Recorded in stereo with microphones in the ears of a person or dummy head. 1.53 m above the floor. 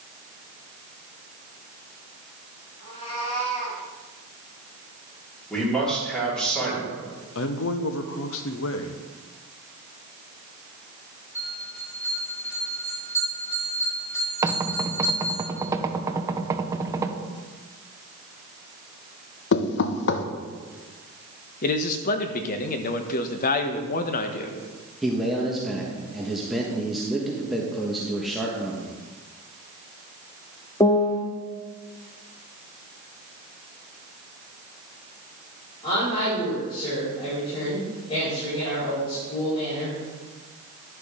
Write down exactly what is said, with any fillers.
We must have sight. I'm going over Croxley Way. It is a splendid beginning, and no one feels the value of it more than I do. He lay on his back, and his bent knees lifted the bedclothes into a sharp moan. On my word, sir, I returned, answering in our old school manner.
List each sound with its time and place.
2.8 s a cat meowing: 40° left (ahead or behind), 4.5 m; by 3.8 s 50° left (ahead or behind), 3.5 m
5.5 s a man speaking: 5° left (ahead or behind), 4.5 m
7.3 s a man speaking: 80° left, 1.0 m
11.3 s a bell: 15° left (ahead or behind), 4.5 m
14.4 s knocking: 20° right (ahead or behind), 0.7 m
19.5 s knocking: 70° left (ahead or behind), 0.8 m
21.6 s a man speaking: 55° left (ahead or behind), 1.0 m
25.0 s a man speaking: centre (ahead or behind), 1.4 m
30.8 s a piano: 20° left (ahead or behind), 1.1 m
35.8 s a woman speaking: 35° left (ahead or behind), 5.5 m